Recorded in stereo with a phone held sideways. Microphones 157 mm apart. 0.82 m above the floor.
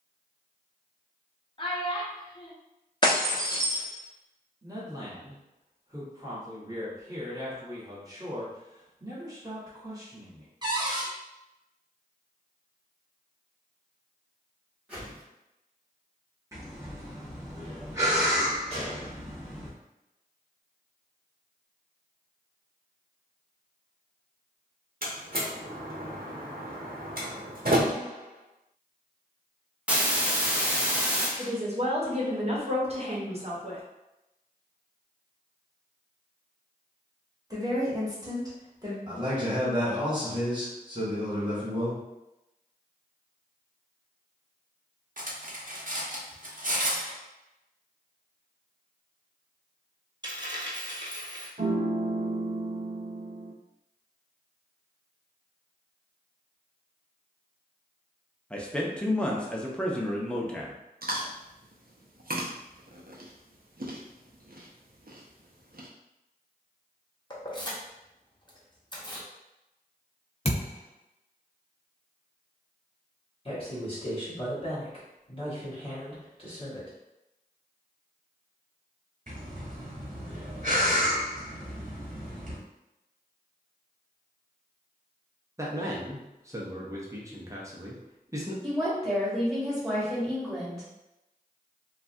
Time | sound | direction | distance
1.6 | a child speaking | 30° left (ahead or behind) | 0.8 m
3.0 | breaking glass | 30° left (ahead or behind) | 1.1 m
4.6 | a man speaking | 25° right (ahead or behind) | 1.4 m
10.6 | a cupboard door | 30° right (ahead or behind) | 0.7 m
14.9 | a whoosh | 10° right (ahead or behind) | 1.3 m
16.5 | breathing | 20° right (ahead or behind) | 1.2 m
18.7 | a gunshot | 45° left (ahead or behind) | 1.3 m
25.0 | a door slam | 70° right (ahead or behind) | 0.9 m
29.9 | a hiss | 10° right (ahead or behind) | 0.8 m
31.4 | a woman speaking | 45° right (ahead or behind) | 1.0 m
37.5 | a woman speaking | 25° right (ahead or behind) | 1.0 m
39.1 | a man speaking | 30° right (ahead or behind) | 1.2 m
45.2 | cutlery clinking | 60° right (ahead or behind) | 0.6 m
50.2 | a dropped coin | 30° right (ahead or behind) | 1.0 m
51.6 | a piano | 45° right (ahead or behind) | 0.6 m
58.5 | a man speaking | 5° left (ahead or behind) | 0.5 m
61.0 | chewing | 70° right (ahead or behind) | 0.5 m
67.3 | keys jangling | 30° left (ahead or behind) | 0.7 m
70.5 | a thud | 45° left (ahead or behind) | 0.7 m
73.5 | a woman speaking | 35° left (ahead or behind) | 1.5 m
79.3 | breathing | 60° right (ahead or behind) | 1.1 m
85.6 | a man speaking | 20° right (ahead or behind) | 0.7 m
88.6 | a woman speaking | 5° right (ahead or behind) | 1.5 m